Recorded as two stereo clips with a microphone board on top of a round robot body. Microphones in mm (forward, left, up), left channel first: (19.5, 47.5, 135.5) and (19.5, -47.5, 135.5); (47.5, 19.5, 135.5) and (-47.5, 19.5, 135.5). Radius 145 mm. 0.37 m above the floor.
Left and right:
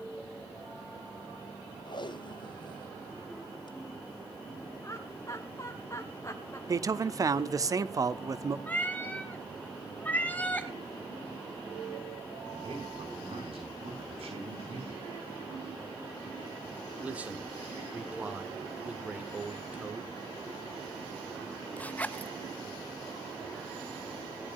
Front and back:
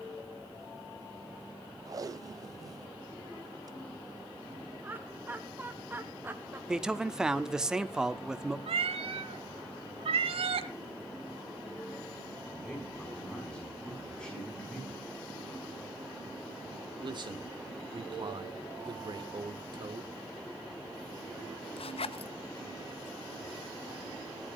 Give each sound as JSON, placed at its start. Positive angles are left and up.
{"t": 1.9, "sound": "tape being pulled", "azimuth_deg": 130, "distance_m": 0.9}
{"t": 4.8, "sound": "laughter", "azimuth_deg": 125, "distance_m": 1.5}
{"t": 6.7, "sound": "a man speaking", "azimuth_deg": -100, "distance_m": 1.0}
{"t": 8.7, "sound": "a cat meowing", "azimuth_deg": 165, "distance_m": 1.2}
{"t": 12.5, "sound": "a man speaking", "azimuth_deg": -80, "distance_m": 5.5}
{"t": 17.0, "sound": "a man speaking", "azimuth_deg": -160, "distance_m": 1.4}
{"t": 21.8, "sound": "a zipper", "azimuth_deg": 15, "distance_m": 0.5}